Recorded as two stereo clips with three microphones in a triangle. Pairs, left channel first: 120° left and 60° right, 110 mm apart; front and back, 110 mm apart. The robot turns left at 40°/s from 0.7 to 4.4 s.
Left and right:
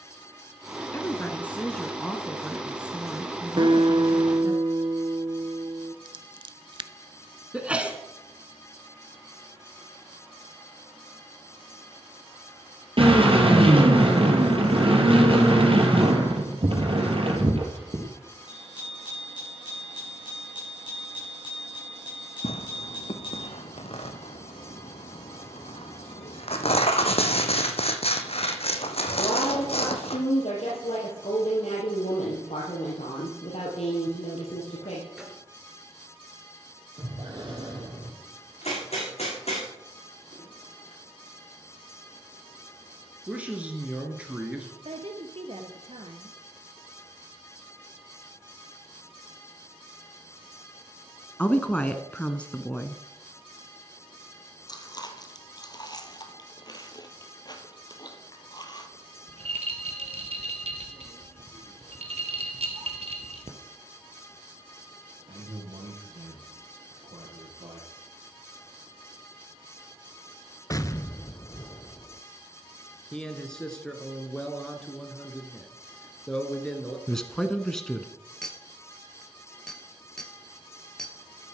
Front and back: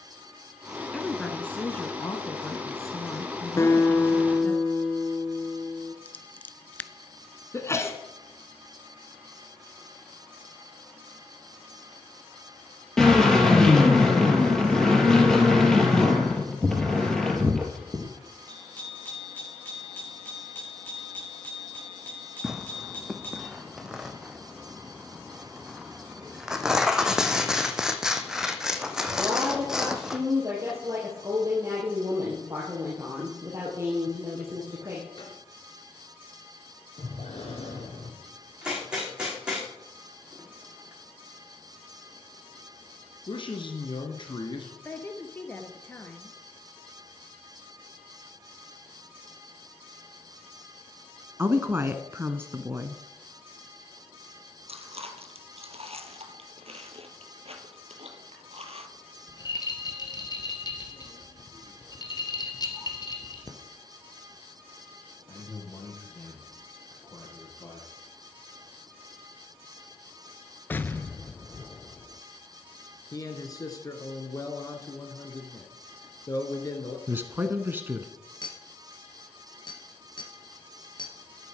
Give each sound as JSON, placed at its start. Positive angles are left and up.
{"t": 0.9, "sound": "a woman speaking", "azimuth_deg": 85, "distance_m": 1.2}
{"t": 3.6, "sound": "a guitar", "azimuth_deg": -55, "distance_m": 1.0}
{"t": 6.0, "sound": "scissors", "azimuth_deg": -70, "distance_m": 0.6}
{"t": 7.5, "sound": "a sneeze", "azimuth_deg": 5, "distance_m": 1.4}
{"t": 13.0, "sound": "a drill", "azimuth_deg": -85, "distance_m": 4.0}
{"t": 18.5, "sound": "a bicycle bell", "azimuth_deg": 70, "distance_m": 8.0}
{"t": 22.4, "sound": "tearing paper", "azimuth_deg": 95, "distance_m": 1.5}
{"t": 29.2, "sound": "a woman speaking", "azimuth_deg": 120, "distance_m": 4.0}
{"t": 35.1, "sound": "a microwave", "azimuth_deg": 25, "distance_m": 2.5}
{"t": 37.0, "sound": "breathing", "azimuth_deg": -15, "distance_m": 8.5}
{"t": 38.6, "sound": "a gunshot", "azimuth_deg": 100, "distance_m": 8.5}
{"t": 43.3, "sound": "a man speaking", "azimuth_deg": 15, "distance_m": 2.0}
{"t": 44.9, "sound": "a woman speaking", "azimuth_deg": -70, "distance_m": 2.5}
{"t": 51.4, "sound": "a woman speaking", "azimuth_deg": 175, "distance_m": 1.0}
{"t": 54.7, "sound": "chewing", "azimuth_deg": 170, "distance_m": 1.5}
{"t": 59.3, "sound": "a rattle", "azimuth_deg": -50, "distance_m": 2.5}
{"t": 65.3, "sound": "a man speaking", "azimuth_deg": -60, "distance_m": 4.0}
{"t": 70.7, "sound": "an explosion", "azimuth_deg": 65, "distance_m": 0.5}
{"t": 73.1, "sound": "a man speaking", "azimuth_deg": 40, "distance_m": 2.0}
{"t": 77.1, "sound": "a man speaking", "azimuth_deg": -165, "distance_m": 1.1}
{"t": 78.4, "sound": "a clink", "azimuth_deg": 35, "distance_m": 1.7}